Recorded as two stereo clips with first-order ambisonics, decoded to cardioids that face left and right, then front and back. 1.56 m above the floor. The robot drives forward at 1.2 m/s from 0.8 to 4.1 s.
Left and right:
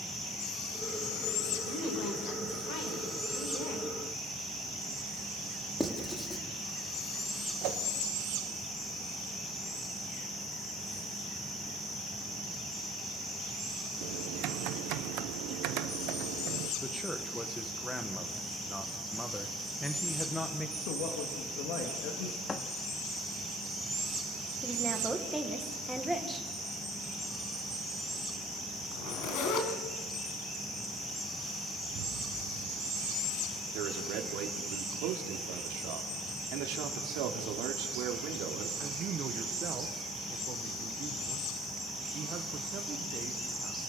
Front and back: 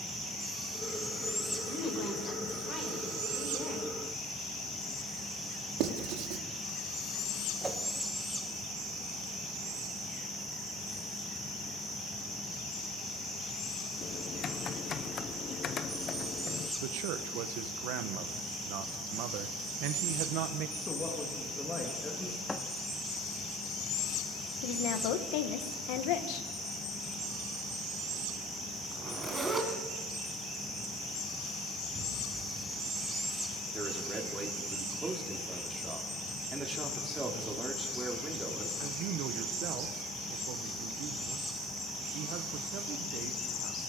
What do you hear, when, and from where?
1.6 s a woman speaking: 55° left, 5.5 m; by 3.9 s 90° left, 4.5 m
5.8 s writing: 175° left, 1.9 m
7.6 s a whoosh: 105° right, 1.5 m
14.0 s typing on a keyboard: 65° right, 0.8 m
16.8 s a man speaking: 170° left, 1.2 m
20.8 s a woman speaking: 75° left, 2.5 m
22.5 s a thud: 65° left, 1.0 m
24.6 s a woman speaking: 5° right, 1.8 m
28.9 s a zipper: 100° left, 3.5 m
31.8 s an explosion: 125° right, 3.5 m
33.7 s a man speaking: 100° right, 3.5 m
38.8 s a man speaking: 145° right, 1.4 m